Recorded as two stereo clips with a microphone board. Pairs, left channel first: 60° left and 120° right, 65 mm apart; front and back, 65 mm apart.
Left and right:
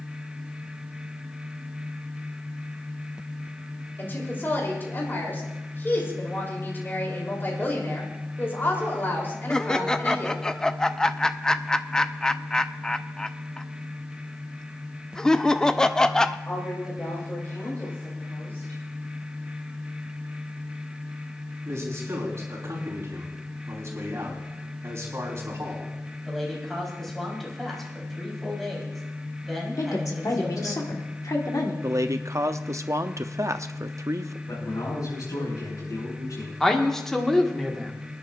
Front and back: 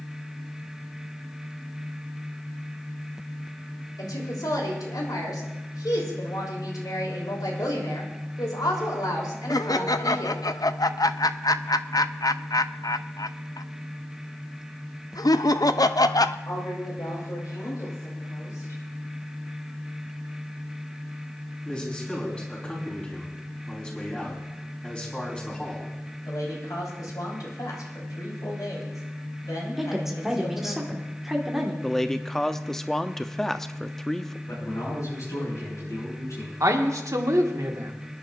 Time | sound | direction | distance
4.0 | a woman speaking | 5° left | 3.5 m
9.5 | laughter | 20° right | 0.5 m
16.4 | a woman speaking | 5° left | 3.5 m
21.6 | a man speaking | 75° right | 4 m
26.2 | a man speaking | 25° right | 4 m
29.8 | a woman speaking | 95° left | 1.5 m
31.8 | a man speaking | 85° right | 0.6 m
34.5 | a man speaking | 30° left | 5.5 m
36.6 | a woman speaking | 145° left | 1.6 m